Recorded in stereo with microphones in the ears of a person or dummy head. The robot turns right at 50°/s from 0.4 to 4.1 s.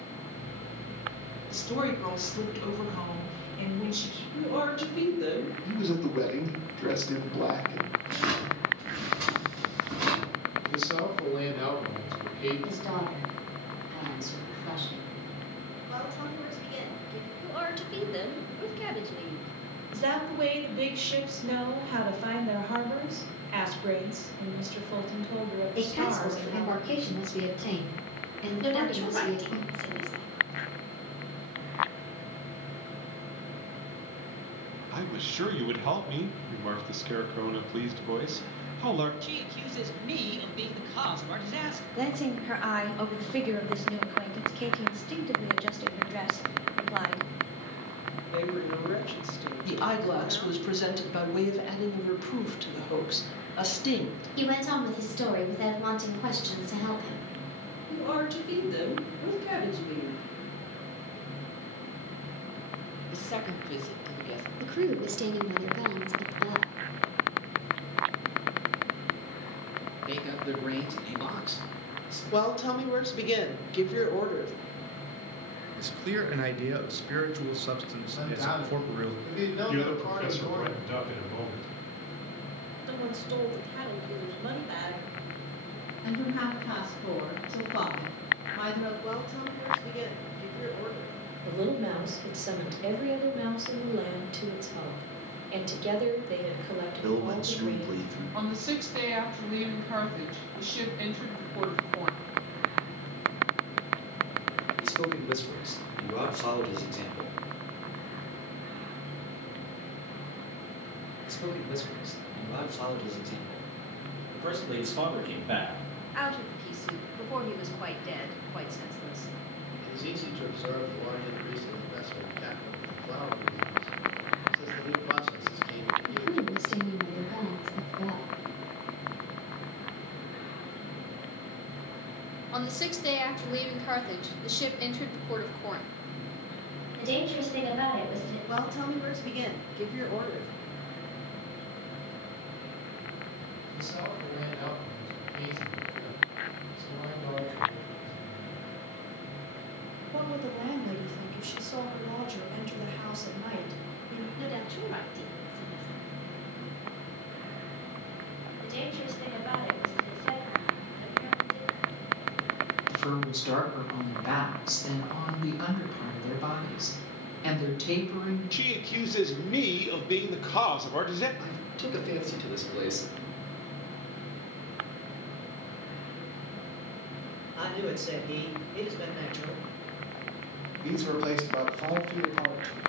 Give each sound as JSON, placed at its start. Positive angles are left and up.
{"t": 1.5, "sound": "a woman speaking", "azimuth_deg": 10, "distance_m": 1.3}
{"t": 4.3, "sound": "a woman speaking", "side_deg": 75, "distance_m": 1.3}
{"t": 5.7, "sound": "a man speaking", "side_deg": 60, "distance_m": 1.8}
{"t": 8.1, "sound": "a drawer", "side_deg": -10, "distance_m": 1.4}
{"t": 10.6, "sound": "a man speaking", "side_deg": 55, "distance_m": 2.0}
{"t": 12.6, "sound": "a woman speaking", "side_deg": 80, "distance_m": 2.5}
{"t": 15.9, "sound": "a woman speaking", "side_deg": 65, "distance_m": 1.9}
{"t": 17.4, "sound": "a woman speaking", "side_deg": 5, "distance_m": 0.8}
{"t": 19.9, "sound": "a woman speaking", "side_deg": -50, "distance_m": 1.1}
{"t": 25.8, "sound": "a woman speaking", "side_deg": 35, "distance_m": 0.9}
{"t": 28.6, "sound": "a woman speaking", "side_deg": 35, "distance_m": 1.9}
{"t": 34.9, "sound": "a man speaking", "side_deg": -65, "distance_m": 0.6}
{"t": 39.2, "sound": "a man speaking", "side_deg": -65, "distance_m": 0.6}
{"t": 41.9, "sound": "a woman speaking", "side_deg": 0, "distance_m": 0.9}
{"t": 48.3, "sound": "a woman speaking", "side_deg": 80, "distance_m": 0.8}
{"t": 49.6, "sound": "a woman speaking", "side_deg": 70, "distance_m": 0.9}
{"t": 54.4, "sound": "a woman speaking", "side_deg": 65, "distance_m": 1.4}
{"t": 57.9, "sound": "a woman speaking", "side_deg": 85, "distance_m": 1.9}
{"t": 63.1, "sound": "a woman speaking", "side_deg": 35, "distance_m": 0.7}
{"t": 64.6, "sound": "a woman speaking", "side_deg": -45, "distance_m": 0.5}
{"t": 70.1, "sound": "a man speaking", "side_deg": 10, "distance_m": 1.1}
{"t": 72.3, "sound": "a woman speaking", "side_deg": 30, "distance_m": 0.6}
{"t": 75.8, "sound": "a man speaking", "side_deg": -60, "distance_m": 0.6}
{"t": 78.2, "sound": "a man speaking", "side_deg": 30, "distance_m": 2.0}
{"t": 79.7, "sound": "a man speaking", "side_deg": 60, "distance_m": 2.5}
{"t": 82.9, "sound": "a woman speaking", "side_deg": -55, "distance_m": 0.9}
{"t": 86.0, "sound": "a woman speaking", "side_deg": 55, "distance_m": 1.0}
{"t": 89.0, "sound": "a woman speaking", "side_deg": 30, "distance_m": 1.4}
{"t": 91.5, "sound": "a woman speaking", "side_deg": -40, "distance_m": 1.0}
{"t": 96.9, "sound": "a man speaking", "side_deg": -75, "distance_m": 0.6}
{"t": 98.3, "sound": "a woman speaking", "side_deg": -15, "distance_m": 0.9}
{"t": 104.8, "sound": "a man speaking", "side_deg": 50, "distance_m": 1.7}
{"t": 111.2, "sound": "a man speaking", "side_deg": 45, "distance_m": 1.9}
{"t": 114.3, "sound": "a man speaking", "side_deg": -30, "distance_m": 0.7}
{"t": 116.1, "sound": "a woman speaking", "side_deg": 5, "distance_m": 0.7}
{"t": 119.8, "sound": "a man speaking", "side_deg": 45, "distance_m": 1.9}
{"t": 126.1, "sound": "a woman speaking", "side_deg": 40, "distance_m": 1.4}
{"t": 132.5, "sound": "a woman speaking", "side_deg": 20, "distance_m": 0.6}
{"t": 137.0, "sound": "a woman speaking", "side_deg": 20, "distance_m": 2.5}
{"t": 138.5, "sound": "a woman speaking", "side_deg": 40, "distance_m": 1.1}
{"t": 143.7, "sound": "a man speaking", "side_deg": 25, "distance_m": 2.5}
{"t": 150.1, "sound": "a woman speaking", "side_deg": -45, "distance_m": 1.1}
{"t": 154.4, "sound": "a woman speaking", "side_deg": 40, "distance_m": 2.5}
{"t": 158.6, "sound": "a woman speaking", "side_deg": 70, "distance_m": 2.5}
{"t": 162.9, "sound": "a woman speaking", "side_deg": 85, "distance_m": 1.9}
{"t": 168.5, "sound": "a man speaking", "side_deg": 20, "distance_m": 0.5}
{"t": 171.4, "sound": "a man speaking", "side_deg": 65, "distance_m": 1.5}
{"t": 177.6, "sound": "a man speaking", "side_deg": 5, "distance_m": 0.7}
{"t": 180.8, "sound": "a man speaking", "side_deg": -25, "distance_m": 1.2}